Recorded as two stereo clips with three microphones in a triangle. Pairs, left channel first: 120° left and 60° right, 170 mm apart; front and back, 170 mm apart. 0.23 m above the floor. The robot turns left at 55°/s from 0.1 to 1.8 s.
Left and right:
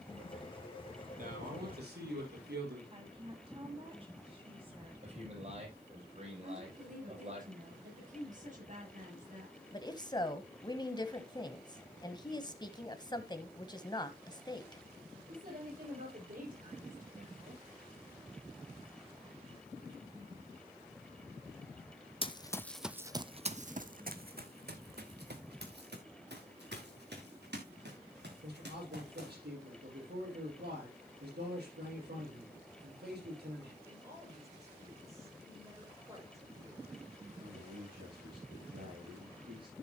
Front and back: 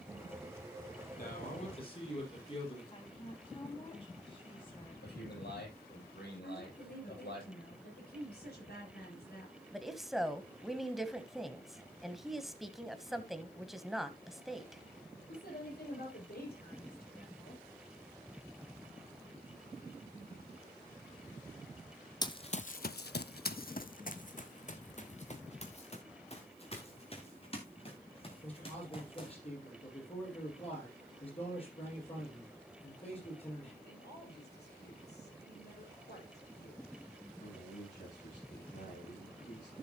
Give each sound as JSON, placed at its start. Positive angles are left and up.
{"t": 1.2, "sound": "a man speaking", "azimuth_deg": -20, "distance_m": 5.5}
{"t": 2.9, "sound": "a woman speaking", "azimuth_deg": -30, "distance_m": 1.8}
{"t": 5.0, "sound": "a man speaking", "azimuth_deg": -10, "distance_m": 7.0}
{"t": 6.4, "sound": "a woman speaking", "azimuth_deg": -20, "distance_m": 6.0}
{"t": 9.7, "sound": "a woman speaking", "azimuth_deg": 95, "distance_m": 1.2}
{"t": 15.3, "sound": "a woman speaking", "azimuth_deg": -25, "distance_m": 6.5}
{"t": 22.2, "sound": "running footsteps", "azimuth_deg": 65, "distance_m": 0.6}
{"t": 28.4, "sound": "a man speaking", "azimuth_deg": -55, "distance_m": 6.0}
{"t": 33.8, "sound": "a woman speaking", "azimuth_deg": 5, "distance_m": 5.0}
{"t": 37.4, "sound": "a man speaking", "azimuth_deg": -40, "distance_m": 9.0}